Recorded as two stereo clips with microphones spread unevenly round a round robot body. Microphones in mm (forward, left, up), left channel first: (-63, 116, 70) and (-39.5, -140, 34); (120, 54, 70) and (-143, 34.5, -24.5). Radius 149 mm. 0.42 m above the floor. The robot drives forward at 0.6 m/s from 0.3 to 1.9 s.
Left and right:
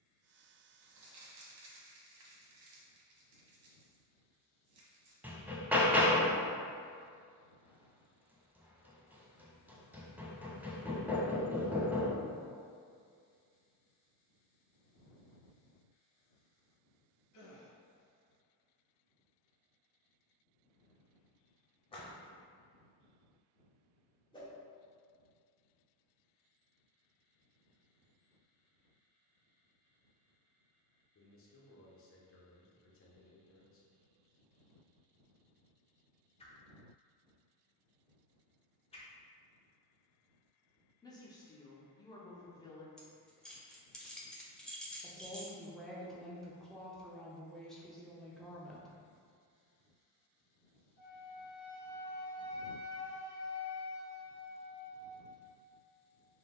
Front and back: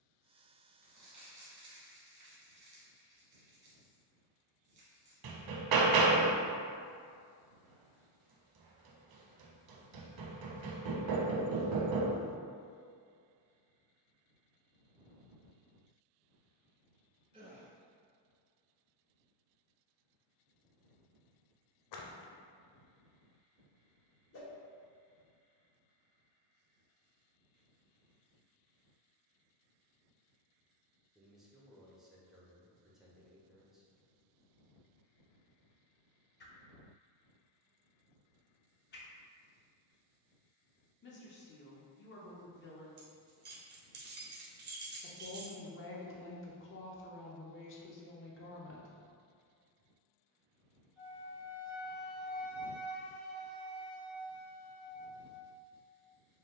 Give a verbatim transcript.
Buenísimo jugador ese Turner for ten million euros. Mister Steele, you are both a villain. A bulky ragged length of cloth around the waist was the only garment.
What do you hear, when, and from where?
0.8 s crumpling: 80° right, 1.2 m; by 5.1 s 110° right, 1.3 m
5.2 s hammering: 170° right, 0.7 m
17.3 s a gasp: 110° left, 1.3 m
21.9 s a splash: 20° left, 0.7 m
24.3 s a whoosh: 25° left, 1.3 m
31.1 s a man speaking: 115° left, 1.0 m
36.4 s a whoosh: 45° left, 0.8 m
41.0 s a woman speaking: 25° left, 1.0 m
43.0 s keys jangling: 170° right, 1.0 m
45.0 s a woman speaking: 10° right, 0.7 m
51.0 s a flute: 40° left, 1.4 m